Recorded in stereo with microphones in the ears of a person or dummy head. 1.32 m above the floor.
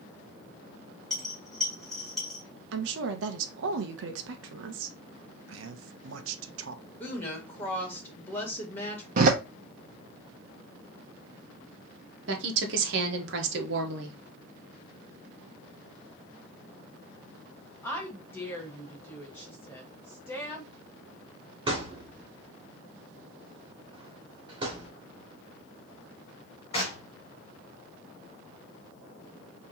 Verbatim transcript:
I'm sure that is all you could expect from us. I have much to talk. Una crossed blessed match. Becky took his hand and pressed it warmly. I dare you to do it, she said. Stamp.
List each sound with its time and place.
1.1 s a dropped coin: centre (ahead or behind), 3.5 m
2.7 s a woman speaking: 75° right (ahead or behind), 0.8 m
5.5 s a man speaking: 75° right (ahead or behind), 0.7 m
7.0 s a woman speaking: 15° left (ahead or behind), 1.7 m
9.2 s a door slam: 45° right (ahead or behind), 1.2 m
12.3 s a woman speaking: 65° right (ahead or behind), 1.3 m
17.8 s a woman speaking: 10° left (ahead or behind), 1.5 m
21.7 s a thud: 35° right (ahead or behind), 1.5 m
26.7 s knocking: 30° left (ahead or behind), 3 m